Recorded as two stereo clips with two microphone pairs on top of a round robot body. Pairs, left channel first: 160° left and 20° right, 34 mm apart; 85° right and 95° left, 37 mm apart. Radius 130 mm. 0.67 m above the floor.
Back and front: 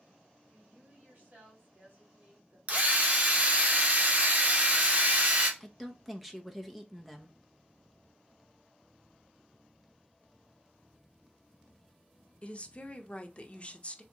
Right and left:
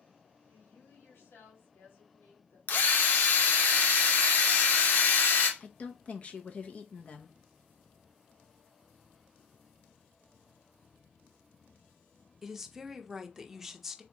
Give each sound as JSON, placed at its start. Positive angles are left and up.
{"t": 0.5, "sound": "a woman speaking", "azimuth_deg": -65, "distance_m": 2.5}
{"t": 2.7, "sound": "a drill", "azimuth_deg": -70, "distance_m": 1.6}
{"t": 5.6, "sound": "a woman speaking", "azimuth_deg": -130, "distance_m": 1.0}
{"t": 12.4, "sound": "a woman speaking", "azimuth_deg": 155, "distance_m": 1.1}